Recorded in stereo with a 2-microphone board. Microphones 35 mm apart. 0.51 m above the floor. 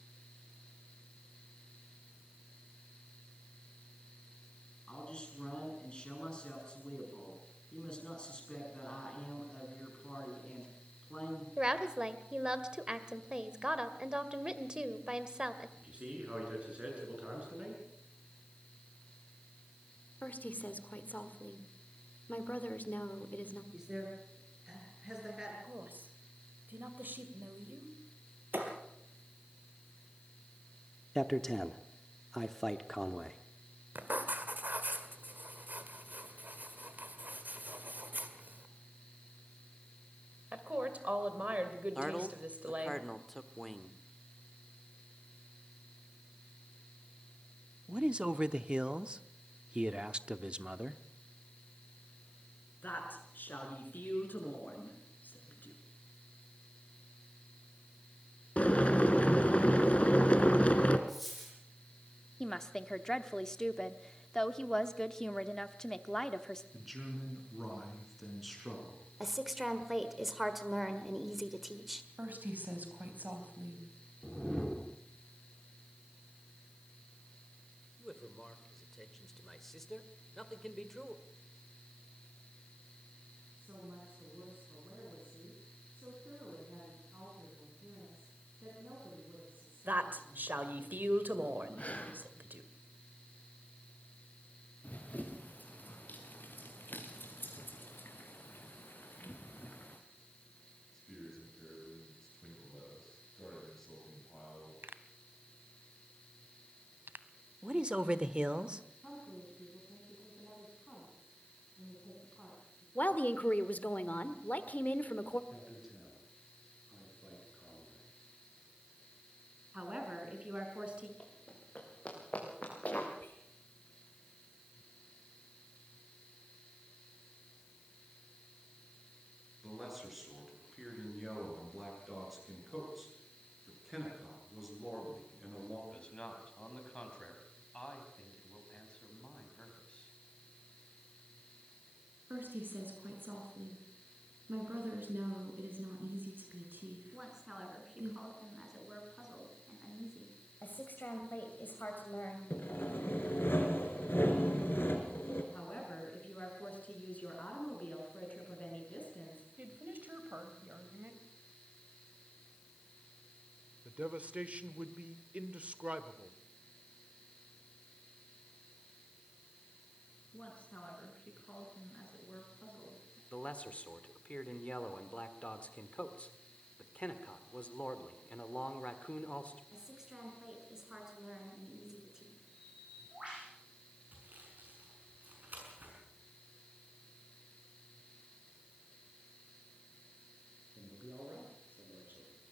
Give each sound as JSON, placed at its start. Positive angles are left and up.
{"t": 4.9, "sound": "a man speaking", "side_deg": 25, "distance_m": 7.5}
{"t": 11.6, "sound": "a woman speaking", "side_deg": -25, "distance_m": 1.5}
{"t": 15.8, "sound": "a man speaking", "side_deg": -35, "distance_m": 8.0}
{"t": 20.2, "sound": "a woman speaking", "side_deg": 50, "distance_m": 1.7}
{"t": 23.7, "sound": "a man speaking", "side_deg": -20, "distance_m": 8.0}
{"t": 25.6, "sound": "a woman speaking", "side_deg": -65, "distance_m": 2.5}
{"t": 28.5, "sound": "a thud", "side_deg": -80, "distance_m": 3.0}
{"t": 31.1, "sound": "a man speaking", "side_deg": 10, "distance_m": 0.8}
{"t": 34.0, "sound": "writing", "side_deg": -60, "distance_m": 1.7}
{"t": 40.5, "sound": "a woman speaking", "side_deg": -40, "distance_m": 2.5}
{"t": 42.0, "sound": "a man speaking", "side_deg": 5, "distance_m": 1.2}
{"t": 47.9, "sound": "a man speaking", "side_deg": -30, "distance_m": 0.7}
{"t": 52.8, "sound": "a woman speaking", "side_deg": 55, "distance_m": 5.5}
{"t": 58.6, "sound": "boiling", "side_deg": 40, "distance_m": 1.5}
{"t": 61.1, "sound": "a dropped coin", "side_deg": 0, "distance_m": 8.5}
{"t": 62.4, "sound": "a woman speaking", "side_deg": 15, "distance_m": 1.0}
{"t": 66.7, "sound": "a man speaking", "side_deg": 0, "distance_m": 5.5}
{"t": 69.2, "sound": "a woman speaking", "side_deg": -5, "distance_m": 1.5}
{"t": 72.2, "sound": "a woman speaking", "side_deg": -55, "distance_m": 3.5}
{"t": 74.2, "sound": "a whoosh", "side_deg": 20, "distance_m": 1.1}
{"t": 78.0, "sound": "a man speaking", "side_deg": 10, "distance_m": 1.9}
{"t": 83.6, "sound": "a woman speaking", "side_deg": -80, "distance_m": 7.5}
{"t": 89.9, "sound": "a woman speaking", "side_deg": -60, "distance_m": 1.9}
{"t": 91.8, "sound": "breathing", "side_deg": 40, "distance_m": 3.0}
{"t": 94.8, "sound": "running footsteps", "side_deg": 50, "distance_m": 3.5}
{"t": 100.9, "sound": "a man speaking", "side_deg": 15, "distance_m": 9.5}
{"t": 104.8, "sound": "a pop", "side_deg": -70, "distance_m": 0.9}
{"t": 107.6, "sound": "a man speaking", "side_deg": -30, "distance_m": 1.2}
{"t": 109.0, "sound": "a woman speaking", "side_deg": 0, "distance_m": 5.5}
{"t": 113.0, "sound": "a woman speaking", "side_deg": 50, "distance_m": 1.2}
{"t": 115.5, "sound": "a man speaking", "side_deg": -10, "distance_m": 7.0}
{"t": 119.7, "sound": "a woman speaking", "side_deg": -30, "distance_m": 4.5}
{"t": 121.2, "sound": "running footsteps", "side_deg": 30, "distance_m": 5.5}
{"t": 123.2, "sound": "whispering", "side_deg": 65, "distance_m": 2.5}
{"t": 129.6, "sound": "a man speaking", "side_deg": -5, "distance_m": 9.0}
{"t": 135.9, "sound": "a man speaking", "side_deg": 30, "distance_m": 4.5}
{"t": 142.3, "sound": "a woman speaking", "side_deg": -70, "distance_m": 5.5}
{"t": 147.1, "sound": "a woman speaking", "side_deg": -15, "distance_m": 5.0}
{"t": 150.6, "sound": "a woman speaking", "side_deg": 60, "distance_m": 2.5}
{"t": 152.5, "sound": "sawing", "side_deg": 80, "distance_m": 3.0}
{"t": 155.5, "sound": "a woman speaking", "side_deg": 45, "distance_m": 6.0}
{"t": 159.6, "sound": "a woman speaking", "side_deg": -60, "distance_m": 3.0}
{"t": 163.8, "sound": "a man speaking", "side_deg": -40, "distance_m": 1.3}
{"t": 170.3, "sound": "a woman speaking", "side_deg": 35, "distance_m": 6.0}
{"t": 173.3, "sound": "a man speaking", "side_deg": 35, "distance_m": 1.8}
{"t": 179.7, "sound": "a woman speaking", "side_deg": -20, "distance_m": 6.0}
{"t": 182.5, "sound": "a bird", "side_deg": -30, "distance_m": 10.0}
{"t": 184.1, "sound": "sawing", "side_deg": -55, "distance_m": 6.5}
{"t": 190.8, "sound": "a man speaking", "side_deg": -70, "distance_m": 7.5}